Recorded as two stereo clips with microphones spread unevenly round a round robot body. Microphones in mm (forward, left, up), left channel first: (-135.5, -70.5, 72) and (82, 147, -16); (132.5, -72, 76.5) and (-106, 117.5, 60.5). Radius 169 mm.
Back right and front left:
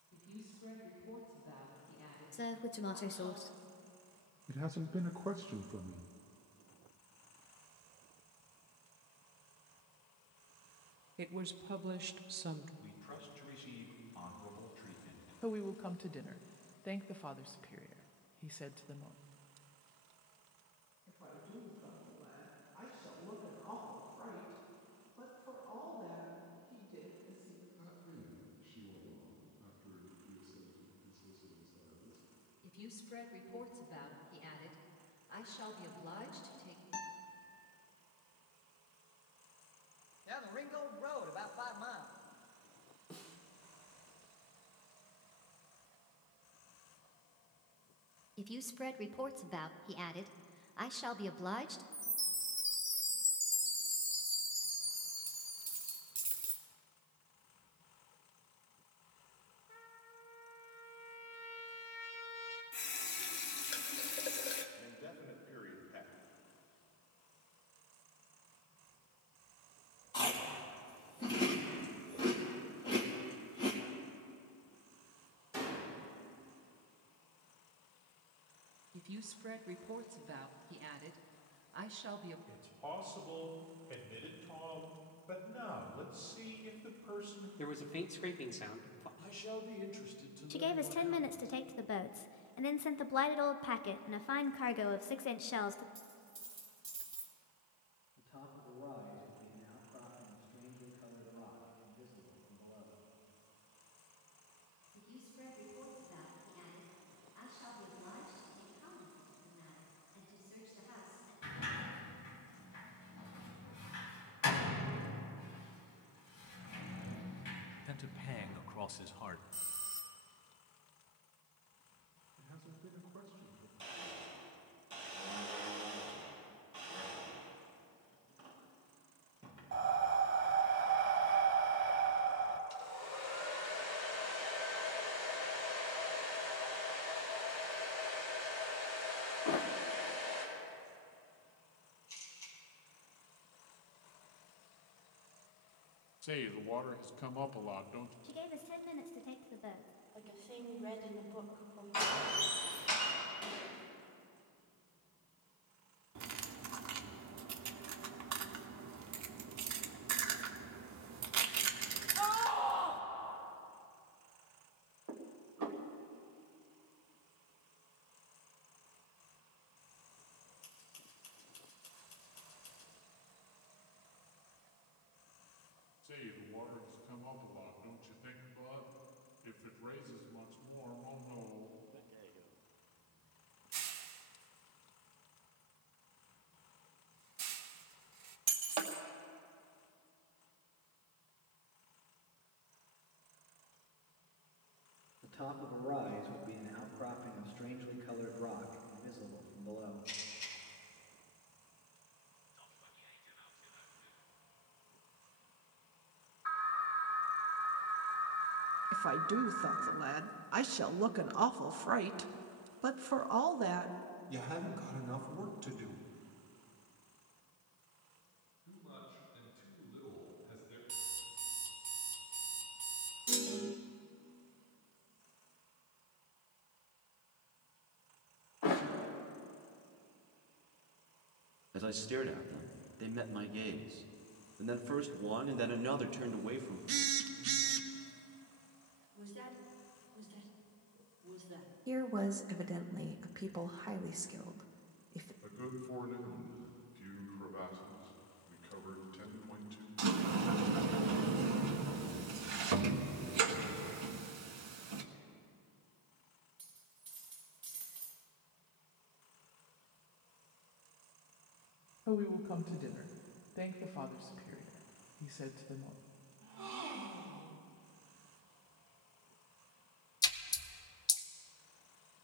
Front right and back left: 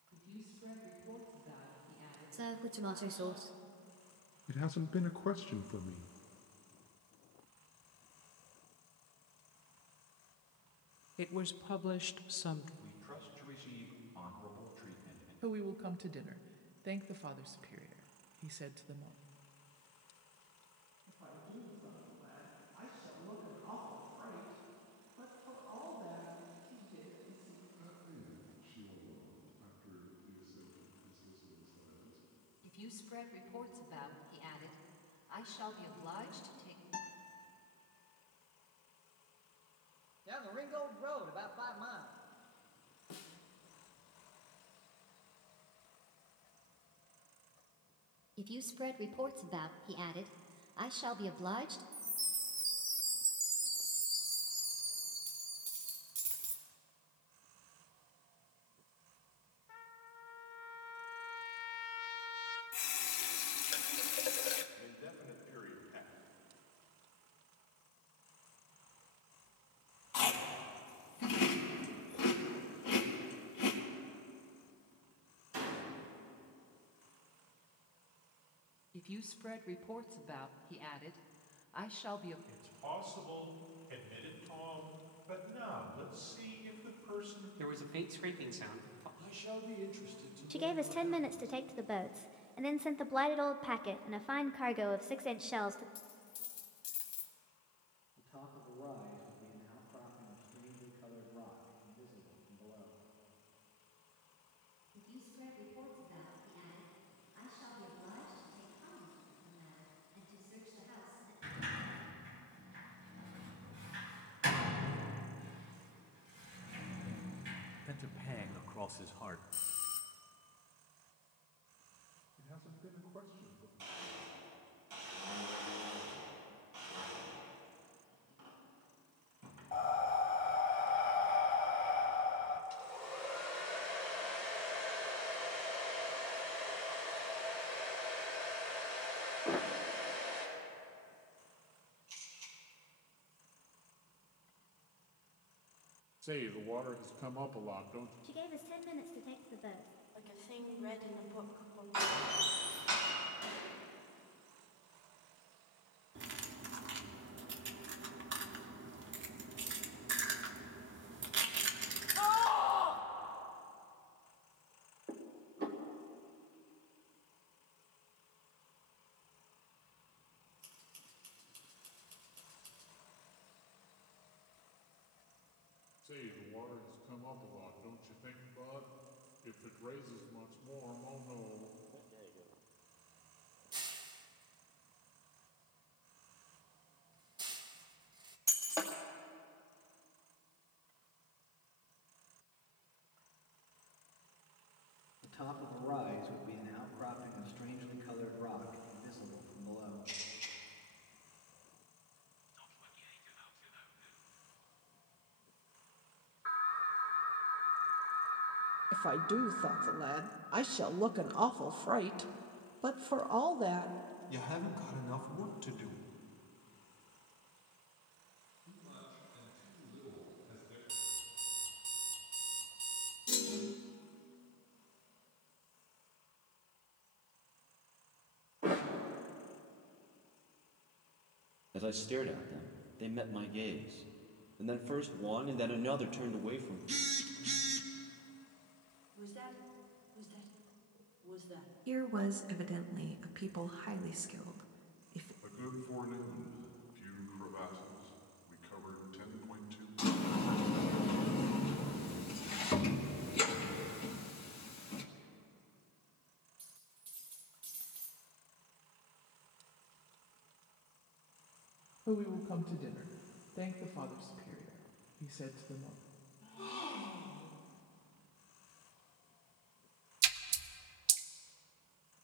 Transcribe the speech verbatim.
Serve with tomato sauce. It hasn't been a question for me. It was published some... We trust to receive honorable treatment. So we will come to dinner. Thank the Father Superior, he said to the monk. If I do something bad, I shall look an awful fright. But for all that, he did as he... Not then, she went on, after he accepted his listening silence. If you spread reports about it, he added, I shall be obliged to take... Down the Ringgold Road, about five miles. If you spread reports about, he added, I shall be obliged. Indefinite period passed. If you spread reports about, he added, I shall be a... It's possible, admitted Tom, but now let's see if the person... There was a faint scraping sound. I shall be interested to... She gave us ten minutes to take to the boats, and then sent the blighted old packet and a fine cargo of six-inch shells to... The top of the rise would be an outcropping of strangely colored rock invisible from below. If you spread reports about, he added, I shall be obliged to take cognizance of the matter and to search the house. And a pang across his heart. It hasn't been a question. Say, the water has come up a lot, don't you? She gave us ten minutes to take to the boat. Like a thing read in a book. Say, the water has come up a lot, don't you think, Bud? If it raises much more, oh no. There you go. The top of the rise would be an outcropping of strangely colored rock invisible from below. If I do, thought the lad, I shall look an awful fright. But for all that... You haven't got enough work to do. Too much and too little has there... As I stared at them, they met my gaze. And then first one and then another turned away from me. Was that, was that, was that? Here was evidently a people highly skilled. If a good forenoon, few crevasses. We covered ten point two. Oh, we will come to dinner. Thank the Father Superior, he said to the monk.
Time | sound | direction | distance
0.1 | a woman speaking | 170° right | 5 m
2.3 | a woman speaking | 160° left | 1.1 m
4.5 | a man speaking | 10° right | 0.6 m
11.2 | a woman speaking | 5° left | 0.7 m
12.8 | a man speaking | 140° right | 4.5 m
15.4 | a woman speaking | 120° left | 0.7 m
21.1 | a woman speaking | 140° left | 6.5 m
27.8 | a man speaking | 140° left | 6.5 m
32.6 | a woman speaking | 70° right | 2.5 m
36.9 | a guitar | 105° right | 1.5 m
40.3 | a man speaking | 145° right | 1.4 m
43.1 | a snare drum | 45° right | 1.4 m
48.4 | a woman speaking | 95° left | 0.8 m
51.9 | a chime | 150° left | 5.5 m
55.3 | a dropped coin | 115° left | 2 m
59.7 | a trumpet | 60° right | 1.5 m
62.7 | a running tap | 70° right | 0.8 m
64.7 | a man speaking | 75° right | 3.5 m
70.1 | chewing | 50° right | 1.9 m
75.5 | a door slam | 130° left | 7.5 m
78.9 | a woman speaking | 50° left | 0.9 m
82.5 | a man speaking | 140° left | 6 m
87.6 | a man speaking | 155° left | 1.6 m
89.2 | a man speaking | 155° left | 4 m
90.5 | a woman speaking | 140° right | 0.6 m
96.0 | a dropped coin | 40° right | 2 m
98.2 | a man speaking | 135° right | 5.5 m
104.9 | a woman speaking | 170° right | 5.5 m
111.4 | a sliding door | 160° right | 4 m
117.8 | a man speaking | 120° right | 0.7 m
119.5 | a bell | 70° right | 0.8 m
122.4 | a man speaking | 75° left | 2.0 m
123.8 | a blender | 120° left | 6.5 m
129.7 | breathing | 10° right | 0.7 m
132.7 | a hair dryer | 135° right | 6.5 m
139.4 | a thud | 125° right | 0.8 m
142.1 | a camera shutter | 150° left | 4.5 m
146.2 | a man speaking | 140° right | 0.8 m
148.2 | a woman speaking | 90° right | 0.7 m
150.1 | a woman speaking | 45° right | 3.5 m
151.9 | a door slam | 155° left | 7 m
153.4 | a gunshot | 145° left | 5.5 m
156.2 | cutlery clinking | 85° left | 1.0 m
162.2 | a scream | 35° right | 0.7 m
165.1 | dishes clattering | 85° left | 2 m
170.6 | scissors | 160° right | 4.5 m
176.0 | a man speaking | 115° right | 3.5 m
181.9 | a rattle | 65° left | 0.7 m
188.5 | breaking glass | 60° left | 2 m
195.2 | a man speaking | 70° right | 3.5 m
200.1 | a camera shutter | 150° right | 6.5 m
202.5 | whispering | 40° right | 1.3 m
206.4 | an alarm | 95° right | 3.5 m
208.9 | a woman speaking | 70° left | 0.8 m
214.3 | a man speaking | 15° right | 2 m
218.7 | a man speaking | 165° right | 7 m
220.9 | an alarm clock | 90° left | 3.5 m
223.3 | a clunk | 80° right | 0.5 m
228.6 | a thud | 150° right | 1.5 m
231.7 | a man speaking | 75° left | 1.3 m
236.9 | a phone buzzing | 70° left | 0.9 m
239.1 | a woman speaking | 95° left | 4 m
241.9 | a woman speaking | 110° left | 1.2 m
245.4 | a man speaking | 75° right | 3 m
250.0 | a sliding door | 30° left | 1.5 m
256.6 | a dropped coin | 105° left | 5.5 m
262.1 | a woman speaking | 115° right | 0.9 m
266.4 | a gasp | 35° left | 1.9 m
270.2 | a splash | 145° left | 0.7 m